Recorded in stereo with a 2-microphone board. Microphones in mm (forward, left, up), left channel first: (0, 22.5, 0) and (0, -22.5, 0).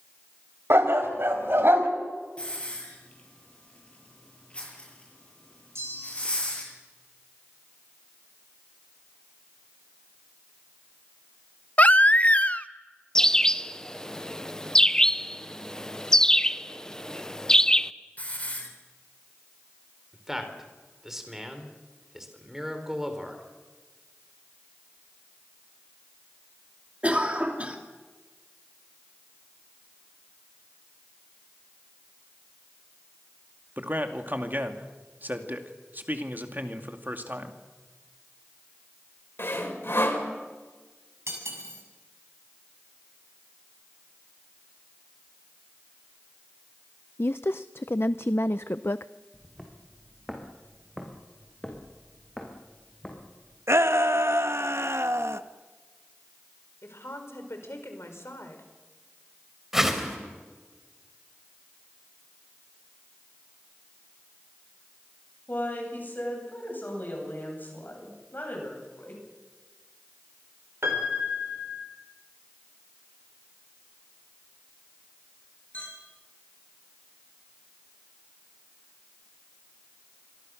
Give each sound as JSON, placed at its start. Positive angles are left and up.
{"t": 0.7, "sound": "a dog barking", "side_deg": -60, "distance_m": 2.5}
{"t": 2.4, "sound": "a hiss", "side_deg": 25, "distance_m": 8.5}
{"t": 5.8, "sound": "a bell", "side_deg": -70, "distance_m": 4.5}
{"t": 11.8, "sound": "a baby crying", "side_deg": 35, "distance_m": 0.7}
{"t": 13.2, "sound": "a bird", "side_deg": 15, "distance_m": 0.6}
{"t": 18.2, "sound": "a hiss", "side_deg": 35, "distance_m": 4.5}
{"t": 20.1, "sound": "a man speaking", "side_deg": -10, "distance_m": 4.0}
{"t": 27.0, "sound": "a cough", "side_deg": -30, "distance_m": 2.5}
{"t": 33.8, "sound": "a man speaking", "side_deg": -45, "distance_m": 2.5}
{"t": 39.4, "sound": "sawing", "side_deg": 60, "distance_m": 3.5}
{"t": 41.3, "sound": "cutlery clinking", "side_deg": -80, "distance_m": 7.0}
{"t": 47.2, "sound": "a woman speaking", "side_deg": 60, "distance_m": 0.5}
{"t": 49.3, "sound": "footsteps", "side_deg": -15, "distance_m": 5.0}
{"t": 53.7, "sound": "a shout", "side_deg": -80, "distance_m": 1.3}
{"t": 56.8, "sound": "a woman speaking", "side_deg": 75, "distance_m": 4.5}
{"t": 59.7, "sound": "a whoosh", "side_deg": -10, "distance_m": 3.0}
{"t": 65.5, "sound": "a woman speaking", "side_deg": 45, "distance_m": 9.5}
{"t": 70.8, "sound": "a piano", "side_deg": -70, "distance_m": 4.5}
{"t": 75.7, "sound": "a clink", "side_deg": 35, "distance_m": 9.0}